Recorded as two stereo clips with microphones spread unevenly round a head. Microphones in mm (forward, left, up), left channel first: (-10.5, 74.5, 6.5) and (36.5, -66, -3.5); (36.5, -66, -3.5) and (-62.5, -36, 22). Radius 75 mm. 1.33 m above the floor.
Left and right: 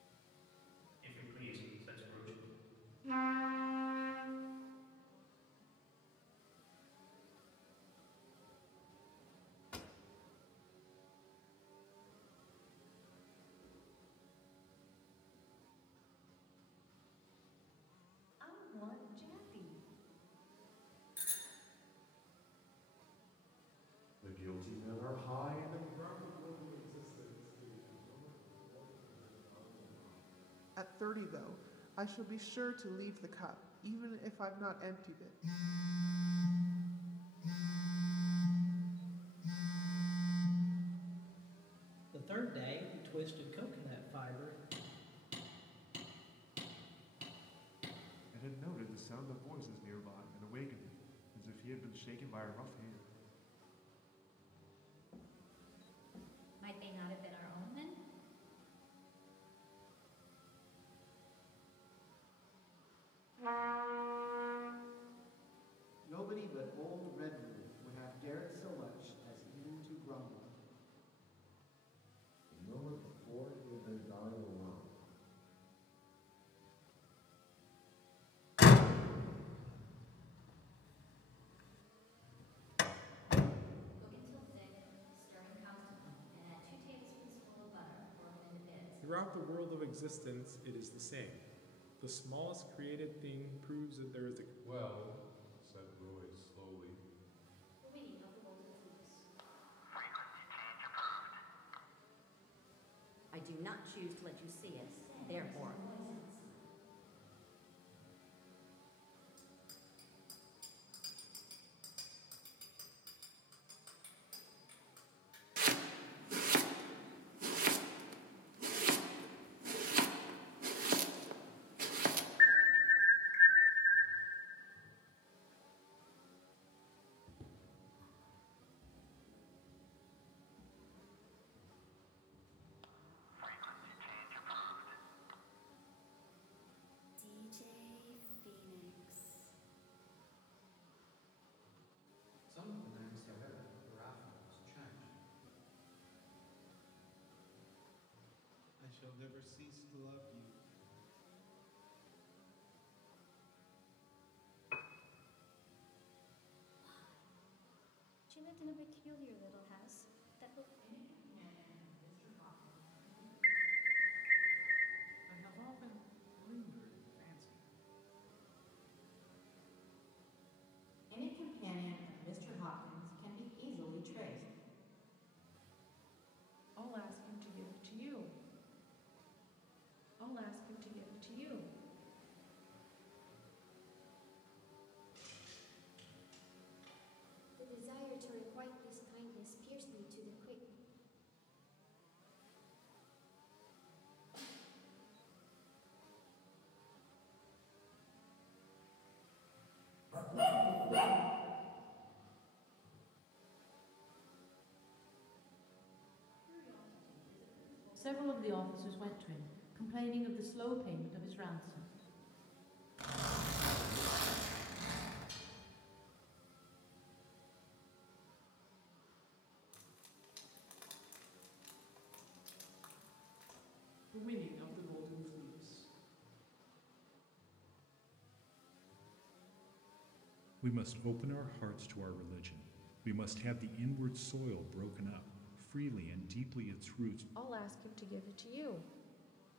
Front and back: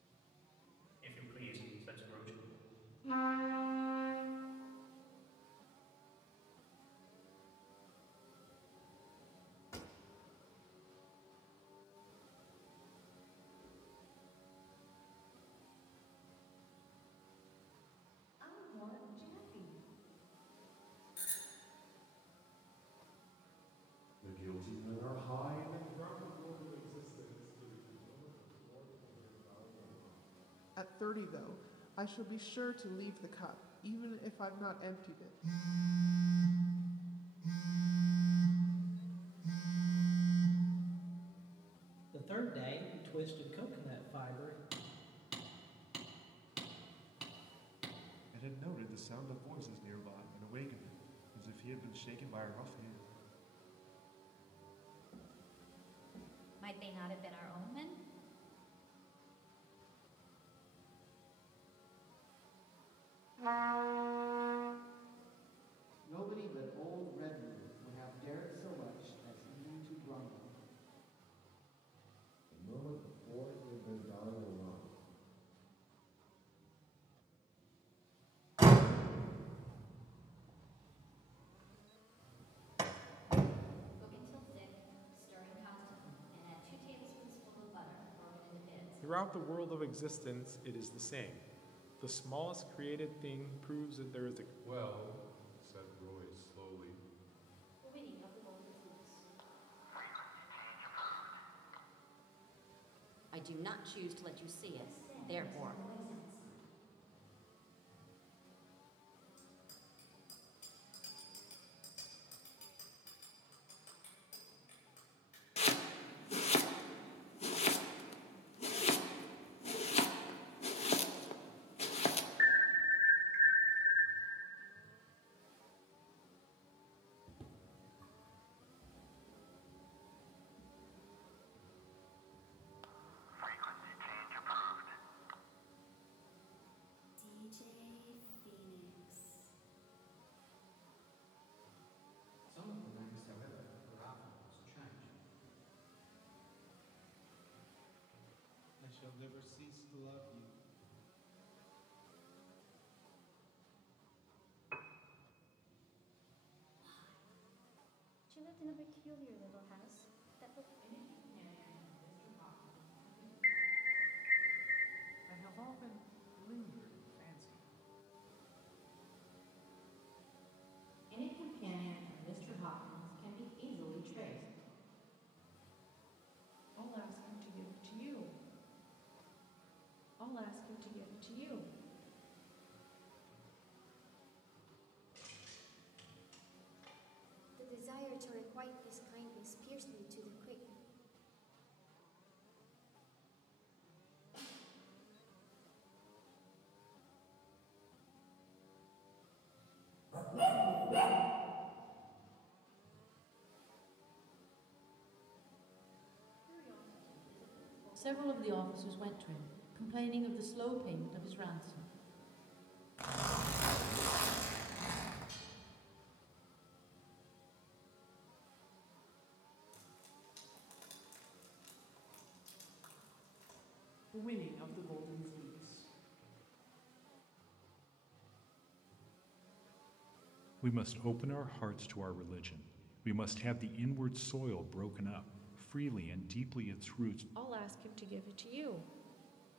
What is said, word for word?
If you please, let's approach. I want Jackie. The guilty men are high and at thirty, though, I shall be sure to leave the cup, even if I've not emptied it. The third day, he twisted coconut fiber. Ed had noted the sound of voices nearby and awakened him, as if he had been shaken by a rough hand. Might they not have been our own men? Nobody but old Redwood would have dared so much as even to grumble. A moment before he had been dying alone. Cook until thick, stirring constantly, and add two tablespoons full of butter, broken into bits. Throughout the world of existence, it is the same. The smallest created thing proves that there is a... Well, said Roy slowly. We're waiting up the golden flutes. I do not choose to let you see it, therefore. Some of the names, however, were afterwards changed. I shall never cease to love you. She lived in a peculiar little house that looked... I have often lingered in fancy. Any companion of Mister Hopkins can be easily traced. I'll ask him to give it to you. I'll ask him to give it to you. The desire to requite this kindness pierced me to the quick. Several of the officers went to him, complaining of the slow payment of his ransom. The winning of the golden fleece. We must open our hearts to our religion. We must have the inward soil broken up, freely and deeply its roots. I'll ask him to give it to you.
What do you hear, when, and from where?
1.0 s a man speaking: 90° right, 6 m
3.0 s a trumpet: 40° right, 2 m
9.7 s a pop: 50° left, 0.9 m
13.6 s a whoosh: 30° right, 7 m
18.4 s a woman speaking: 20° left, 4 m
21.2 s a bicycle bell: 10° left, 4.5 m
24.2 s a man speaking: 10° left, 2 m
25.9 s a man speaking: 60° right, 4 m
27.9 s a man speaking: 35° right, 6.5 m
30.8 s a woman speaking: 10° right, 0.5 m
35.4 s a phone buzzing: 10° left, 4.5 m
42.1 s a man speaking: 25° right, 2 m
44.7 s hammering: 115° right, 3 m
48.3 s a man speaking: 170° right, 1.0 m
55.1 s footsteps: 15° left, 5.5 m; by 56.2 s 25° left, 6 m
56.6 s a woman speaking: 105° right, 2 m
63.4 s a trumpet: 145° right, 0.7 m
66.1 s a man speaking: 35° left, 3 m
72.5 s a man speaking: 35° left, 1.6 m
78.6 s a door slam: 95° left, 0.6 m
84.0 s a woman speaking: 50° right, 4.5 m
89.0 s a man speaking: 95° right, 0.7 m
94.6 s a man speaking: 135° right, 2.5 m
97.8 s a woman speaking: 30° right, 6 m
99.4 s a man speaking: 40° left, 1.1 m
103.3 s a woman speaking: 145° right, 1.0 m
104.8 s a woman speaking: 85° right, 6 m
109.4 s a bicycle bell: 10° right, 4 m
115.6 s chopping: 40° right, 0.8 m
122.4 s an alarm: straight ahead, 2 m
127.3 s footsteps: 125° right, 2.5 m; by 133.8 s 35° right, 9.5 m
132.8 s a man speaking: 130° right, 0.8 m
137.2 s a woman speaking: 10° left, 0.9 m
142.5 s a man speaking: 5° right, 5.5 m
148.8 s a man speaking: 30° right, 1.8 m
154.7 s a piano: 80° left, 0.6 m
156.8 s whispering: 175° right, 0.6 m
158.3 s a woman speaking: 65° left, 0.8 m
160.8 s a woman speaking: 55° right, 4 m
163.4 s an alarm: 15° left, 2 m
165.3 s a man speaking: 85° right, 1.7 m
171.1 s a woman speaking: 40° left, 5.5 m
176.8 s a woman speaking: 5° left, 1.7 m
180.2 s a woman speaking: 55° right, 2 m
185.1 s crushing: 85° right, 6.5 m
187.6 s a woman speaking: 135° right, 1.5 m
194.3 s a snare drum: 10° right, 7 m
200.1 s a dog barking: 5° right, 5.5 m
206.4 s a woman speaking: 60° right, 4 m
208.0 s a woman speaking: 150° right, 1.8 m
213.0 s a zipper: 85° right, 1.6 m
215.3 s dishes clattering: 5° left, 6 m
219.7 s frying: 10° left, 2 m
224.1 s a woman speaking: 85° right, 1.2 m
230.6 s a man speaking: 95° right, 0.6 m
237.3 s a woman speaking: 175° left, 0.5 m